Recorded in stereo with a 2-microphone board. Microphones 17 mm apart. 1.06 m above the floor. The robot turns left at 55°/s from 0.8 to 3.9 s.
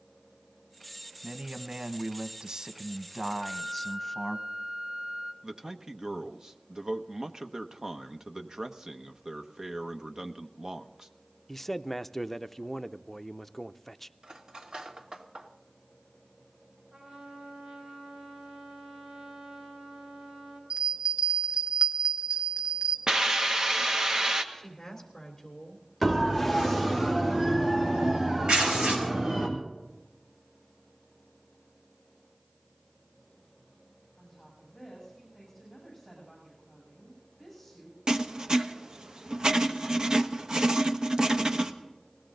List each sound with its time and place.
1.2 s a man speaking: 40° right, 1.1 m; by 4.4 s 170° left, 1.1 m
3.4 s a flute: 25° right (ahead or behind), 1.7 m; by 5.3 s 50° right (ahead or behind), 1.7 m
5.4 s a man speaking: 35° right (ahead or behind), 1.1 m
11.5 s a man speaking: 10° left (ahead or behind), 0.5 m
14.2 s cutlery clinking: 60° right (ahead or behind), 1.4 m
16.9 s a trumpet: 75° right (ahead or behind), 5.5 m
20.7 s a bell: 85° right, 1.8 m
23.1 s a hiss: 40° right (ahead or behind), 1.3 m
24.5 s a woman speaking: 15° left (ahead or behind), 3 m
26.0 s a siren: 5° right (ahead or behind), 3 m; by 29.5 s 35° right (ahead or behind), 4 m
28.5 s tearing paper: 60° right (ahead or behind), 5 m
34.2 s a woman speaking: 15° left (ahead or behind), 8.5 m
38.1 s writing: 45° right (ahead or behind), 0.9 m